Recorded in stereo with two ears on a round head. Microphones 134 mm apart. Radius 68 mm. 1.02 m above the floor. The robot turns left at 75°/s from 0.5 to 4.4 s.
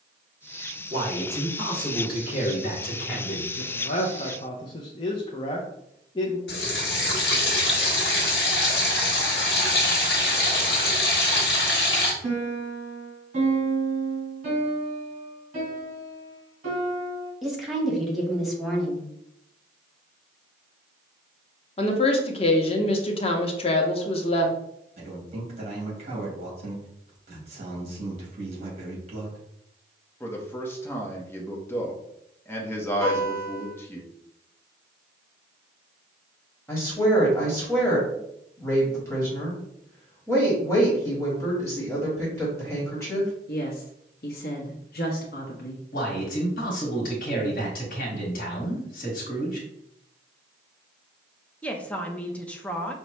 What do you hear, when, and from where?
0.9 s a man speaking: 120° right, 2 m; by 3.5 s 45° left, 2 m
3.6 s a man speaking: 60° left (ahead or behind), 0.6 m; by 6.4 s 30° left (ahead or behind), 0.6 m
6.5 s a running tap: 70° left (ahead or behind), 1.2 m
12.2 s a piano: 45° right (ahead or behind), 2 m
17.4 s a woman speaking: centre (ahead or behind), 1.0 m
21.8 s a woman speaking: 40° left (ahead or behind), 0.7 m
25.0 s a man speaking: 45° right (ahead or behind), 1.9 m
30.2 s a man speaking: 15° left (ahead or behind), 0.8 m
33.0 s a guitar: 60° right (ahead or behind), 2 m
36.7 s a woman speaking: 5° left (ahead or behind), 1.4 m
43.5 s a woman speaking: 65° left (ahead or behind), 0.9 m
45.9 s a man speaking: 60° left (ahead or behind), 1.4 m
51.6 s a woman speaking: 10° left (ahead or behind), 0.6 m